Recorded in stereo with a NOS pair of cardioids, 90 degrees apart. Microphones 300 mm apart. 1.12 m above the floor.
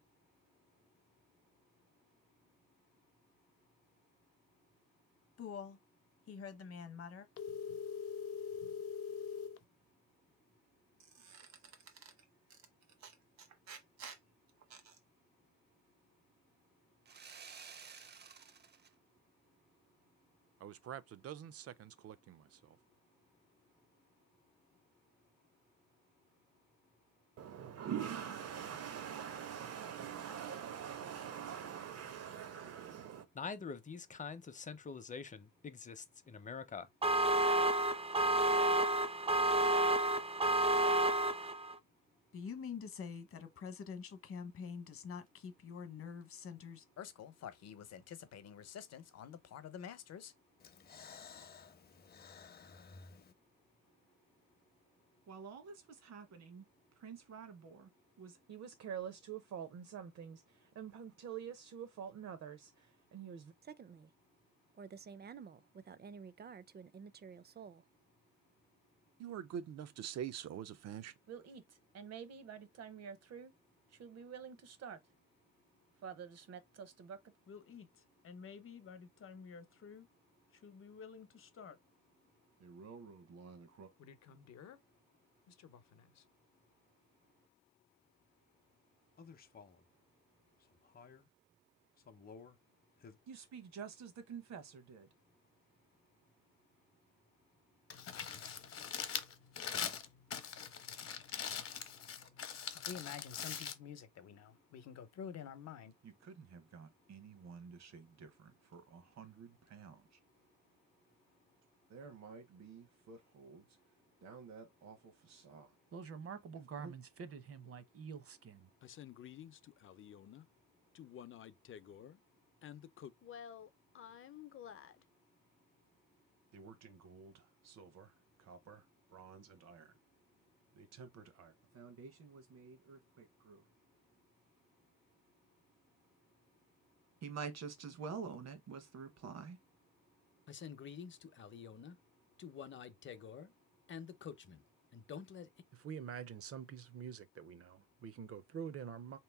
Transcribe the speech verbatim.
"Fool," he heard the man mutter. I was perhaps a dozen seconds collecting myself. Neither of these kinds of centralization exists in America. Do you mean to say that a presidential campaign does not keep your nerve centers? Erskine thought he was anticipating resistance on the part of the masters. While all this was happening, Prince Ratibor was... He was careless to a fault in some things, and punctilious to a fault in others, and he was... Secondly, or the same animal, without any regard to an immaterial soul. You are good enough to say so as a fashion. We'll eat, and maybe by the time we are through, she'll be willing to start. Father de Smet tossed the bucket. We'll eat, and maybe by the time we are through, she'll be willing to start. A railroad line across... Would it come dearer? Mister Buffin asked. Others followed, some higher, some lower. If you speak just as the confessor did. If we imagine some piece of music that we know, we can go through it in our mind. You couldn't have got anyone to say different for a hundred pounds. There might be footholds down that awful facade. Those remarkable garments fitted him like eel skin. I send greetings to Aliona, to One-Eyed Tegor, and the coat. Well, I'm glad. They worked in gold, silver, copper, bronze, and iron. They tempered iron. The foundation was made earthquake-proof. He might just as well own it, was the reply. I send greetings to Aliona, to One-Eyed Tegor, and the coachman. And don't let it... If we imagine some piece of music that we know, we can go through it in our mind.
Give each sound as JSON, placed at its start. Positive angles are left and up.
{"t": 5.4, "sound": "a woman speaking", "azimuth_deg": 55, "distance_m": 1.0}
{"t": 7.4, "sound": "a phone ringing", "azimuth_deg": 55, "distance_m": 0.9}
{"t": 11.0, "sound": "a squeak", "azimuth_deg": -70, "distance_m": 1.2}
{"t": 17.1, "sound": "sawing", "azimuth_deg": -35, "distance_m": 0.6}
{"t": 20.6, "sound": "a man speaking", "azimuth_deg": -55, "distance_m": 0.5}
{"t": 27.4, "sound": "a toilet flushing", "azimuth_deg": -60, "distance_m": 0.8}
{"t": 33.4, "sound": "a man speaking", "azimuth_deg": 30, "distance_m": 0.7}
{"t": 37.0, "sound": "a buzzer", "azimuth_deg": -20, "distance_m": 0.5}
{"t": 42.3, "sound": "a woman speaking", "azimuth_deg": 50, "distance_m": 1.1}
{"t": 47.0, "sound": "a man speaking", "azimuth_deg": 65, "distance_m": 0.9}
{"t": 50.6, "sound": "breathing", "azimuth_deg": 35, "distance_m": 0.7}
{"t": 55.3, "sound": "a woman speaking", "azimuth_deg": -70, "distance_m": 1.2}
{"t": 58.5, "sound": "a woman speaking", "azimuth_deg": -65, "distance_m": 0.8}
{"t": 63.6, "sound": "a woman speaking", "azimuth_deg": -35, "distance_m": 0.5}
{"t": 69.2, "sound": "a man speaking", "azimuth_deg": -65, "distance_m": 0.6}
{"t": 71.3, "sound": "a woman speaking", "azimuth_deg": -65, "distance_m": 1.0}
{"t": 77.5, "sound": "a woman speaking", "azimuth_deg": 45, "distance_m": 1.0}
{"t": 82.6, "sound": "a man speaking", "azimuth_deg": -65, "distance_m": 1.1}
{"t": 84.0, "sound": "a man speaking", "azimuth_deg": 65, "distance_m": 0.8}
{"t": 89.2, "sound": "a man speaking", "azimuth_deg": 30, "distance_m": 0.8}
{"t": 93.3, "sound": "a woman speaking", "azimuth_deg": -70, "distance_m": 1.1}
{"t": 97.9, "sound": "crumpling", "azimuth_deg": 50, "distance_m": 1.0}
{"t": 102.8, "sound": "a man speaking", "azimuth_deg": 70, "distance_m": 0.9}
{"t": 106.0, "sound": "a man speaking", "azimuth_deg": -70, "distance_m": 1.1}
{"t": 111.9, "sound": "a man speaking", "azimuth_deg": -70, "distance_m": 1.0}
{"t": 115.9, "sound": "a man speaking", "azimuth_deg": -50, "distance_m": 0.8}
{"t": 118.8, "sound": "a man speaking", "azimuth_deg": 45, "distance_m": 0.6}
{"t": 123.2, "sound": "a woman speaking", "azimuth_deg": 50, "distance_m": 0.8}
{"t": 126.5, "sound": "a man speaking", "azimuth_deg": -70, "distance_m": 1.0}
{"t": 131.6, "sound": "a man speaking", "azimuth_deg": -65, "distance_m": 1.1}
{"t": 137.2, "sound": "a woman speaking", "azimuth_deg": -65, "distance_m": 1.1}
{"t": 140.5, "sound": "a man speaking", "azimuth_deg": 40, "distance_m": 0.8}
{"t": 145.7, "sound": "a man speaking", "azimuth_deg": -55, "distance_m": 0.6}